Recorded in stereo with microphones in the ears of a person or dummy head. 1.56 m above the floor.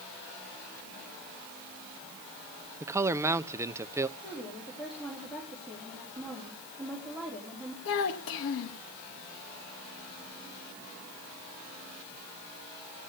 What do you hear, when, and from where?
2.8 s a man speaking: 15° right (ahead or behind), 0.6 m
4.2 s a woman speaking: 5° left (ahead or behind), 3.5 m
7.8 s a child speaking: 60° left (ahead or behind), 1.3 m